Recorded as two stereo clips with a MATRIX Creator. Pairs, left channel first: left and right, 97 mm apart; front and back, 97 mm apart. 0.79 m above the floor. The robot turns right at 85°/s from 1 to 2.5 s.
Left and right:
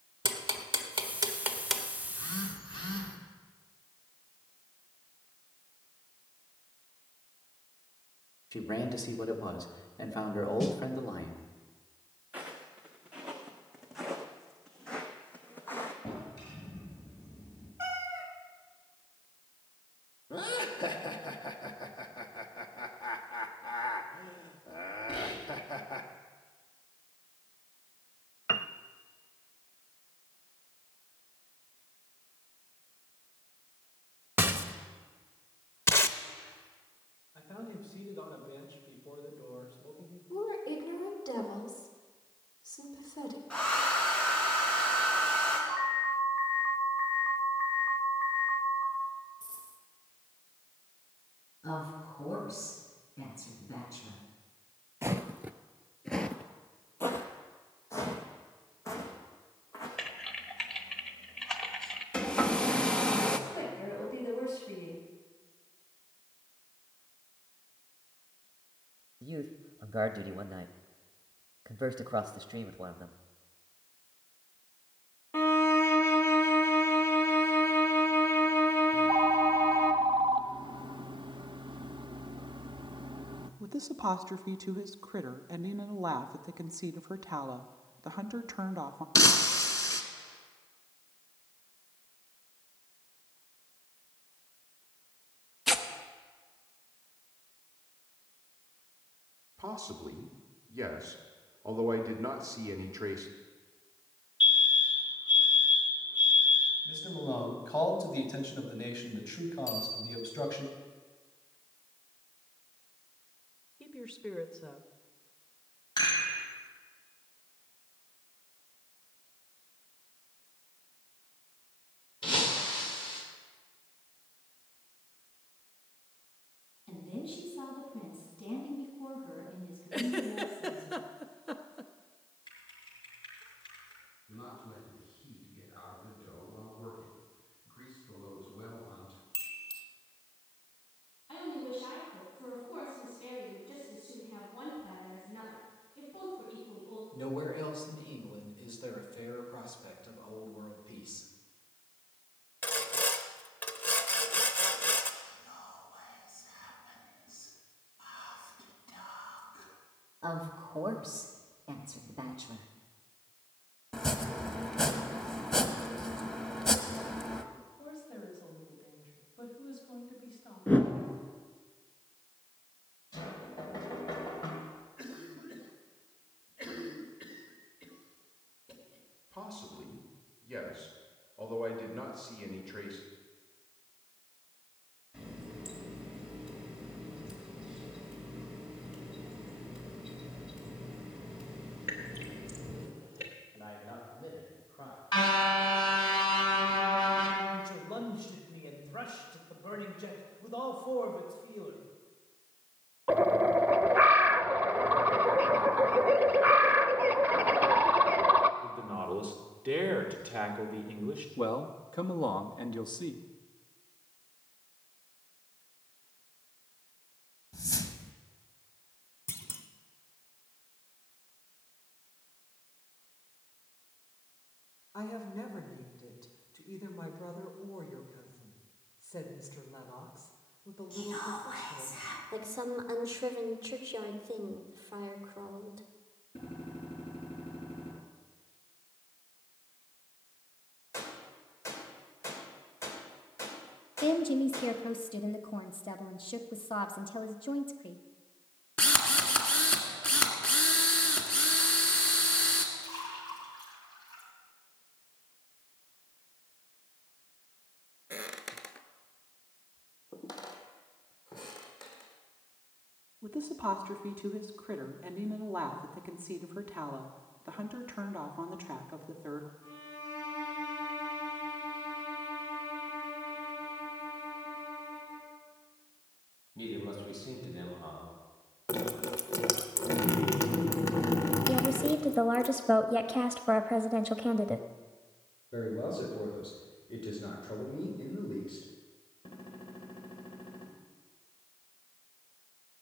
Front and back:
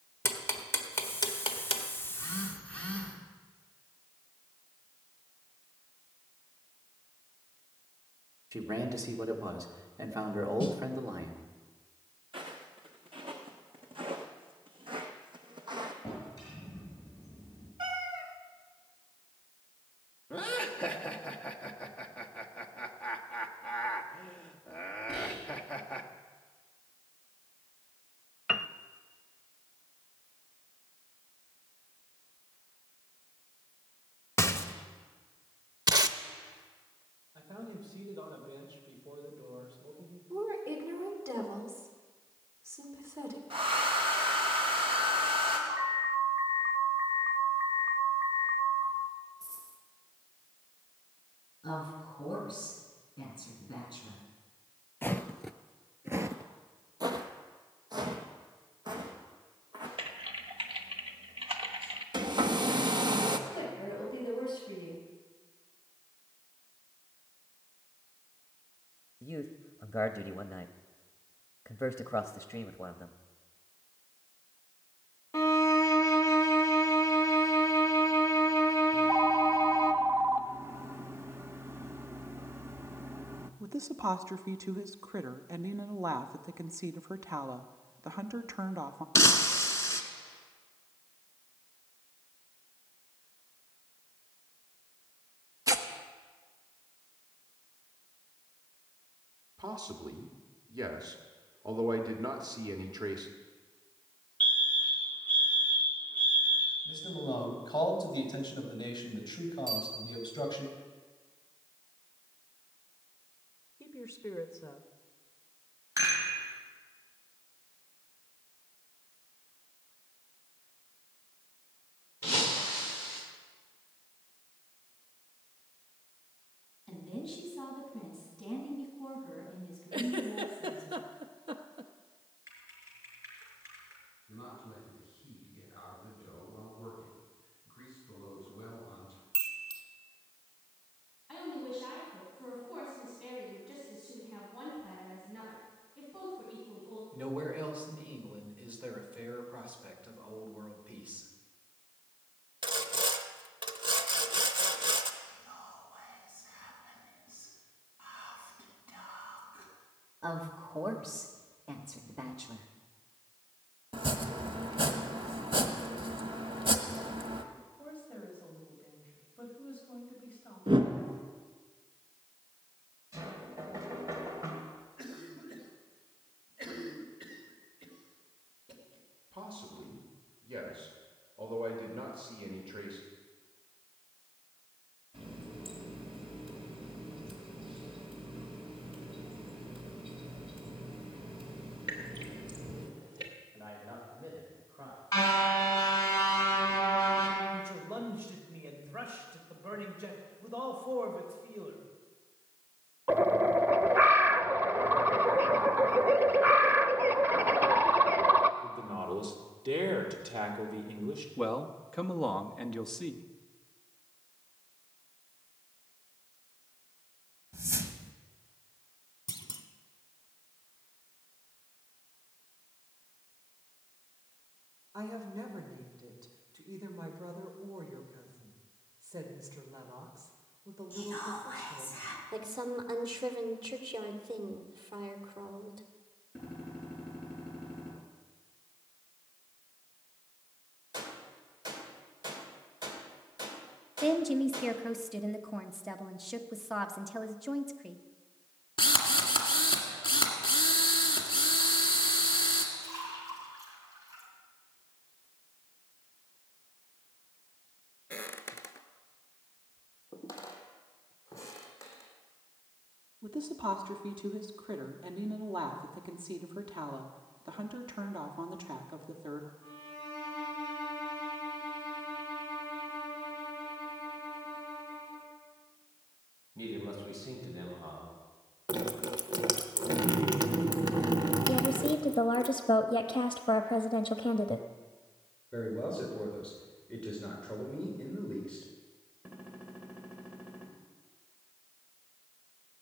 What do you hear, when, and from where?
0.2 s ticking: 60° right, 1.4 m; by 1.8 s 10° left, 1.4 m
2.0 s a phone buzzing: 35° left, 2.5 m; by 3.2 s 75° left, 2.5 m
8.5 s a man speaking: 130° left, 1.8 m
10.6 s a snare drum: straight ahead, 0.7 m
12.3 s footsteps: 165° right, 3 m; by 15.9 s 150° left, 1.8 m
16.0 s a drawer: 50° left, 8 m
17.8 s a cat meowing: 150° right, 2.5 m
20.3 s laughter: 75° left, 1.7 m
25.1 s whispering: 75° left, 7.5 m
28.5 s a piano: 100° left, 0.6 m
34.4 s a rattle: 40° right, 0.7 m
35.9 s tape being pulled: 145° left, 0.7 m
37.4 s a man speaking: 145° left, 3 m
40.3 s a woman speaking: 120° left, 3 m
43.5 s a hair dryer: 170° left, 3.5 m
45.7 s an alarm: 175° right, 2 m
49.4 s a dropped coin: 130° left, 4 m
51.6 s a woman speaking: 40° left, 8 m
55.0 s footsteps: 55° right, 0.9 m; by 59.9 s 145° left, 3.5 m
60.0 s typing on a keyboard: 175° left, 1.2 m
62.1 s a hair dryer: 165° left, 0.9 m
63.5 s a woman speaking: 35° left, 5.5 m
69.2 s a man speaking: 60° right, 0.7 m
75.3 s a violin: 40° left, 0.9 m
78.9 s a phone ringing: 120° right, 0.6 m
83.6 s a woman speaking: 130° right, 0.6 m
89.2 s breaking glass: 50° left, 1.1 m
95.7 s tearing paper: 175° right, 0.8 m
99.6 s a man speaking: 140° right, 1.3 m
104.4 s a fire alarm: 75° left, 3 m
106.8 s a man speaking: 45° left, 3.5 m
109.7 s a bicycle bell: 140° left, 4.5 m
113.8 s a woman speaking: 15° left, 1.1 m
116.0 s a rattle: 125° left, 4.5 m
122.2 s breaking glass: 65° left, 8.5 m
126.9 s a woman speaking: 85° left, 6 m
129.9 s a giggle: straight behind, 0.8 m
132.5 s typing on a keyboard: 120° left, 5.5 m
134.3 s a man speaking: 55° left, 7.5 m
139.3 s a chime: 135° right, 1.7 m
141.3 s a woman speaking: 90° left, 6 m
147.1 s a man speaking: 110° left, 3 m
152.6 s sawing: 155° left, 0.9 m
155.2 s whispering: 110° left, 5.5 m
160.2 s a woman speaking: 130° right, 1.3 m
163.9 s chopping: 175° left, 1.4 m
167.5 s a woman speaking: 75° left, 5 m
170.7 s a whoosh: 160° left, 1.7 m
173.1 s knocking: 125° left, 2.5 m
175.0 s a cough: 170° right, 3 m
179.3 s a man speaking: 175° left, 2.5 m
185.1 s a running tap: 175° right, 3.5 m
191.9 s dripping: 150° right, 2 m
193.5 s a man speaking: 125° left, 3 m
195.1 s a car horn: 55° left, 3.5 m
197.5 s a man speaking: 115° left, 4 m
203.1 s a bird: 140° right, 0.5 m
208.6 s a man speaking: 165° right, 2.5 m
211.4 s a man speaking: 85° left, 1.0 m
217.5 s a whoosh: 125° left, 1.0 m
219.3 s a clunk: 35° left, 1.1 m
224.9 s a woman speaking: 135° left, 2.5 m
230.9 s whispering: 65° left, 6.5 m
232.3 s a woman speaking: 145° right, 1.8 m
236.3 s a gunshot: 90° left, 7 m
240.9 s a gunshot: 145° left, 2.5 m
244.0 s a woman speaking: 90° left, 1.2 m
248.8 s a drill: 20° left, 1.7 m
252.8 s a splash: 130° left, 5.5 m
258.1 s footsteps: 55° right, 0.8 m; by 262.1 s 55° left, 3 m
263.2 s a woman speaking: 160° right, 1.3 m
269.6 s a violin: 45° left, 8.5 m
276.6 s a man speaking: 130° left, 4.5 m
278.7 s dripping: 140° left, 0.8 m
281.5 s a woman speaking: straight ahead, 0.8 m
285.5 s a man speaking: 80° left, 3 m
289.2 s a gunshot: 105° left, 2.5 m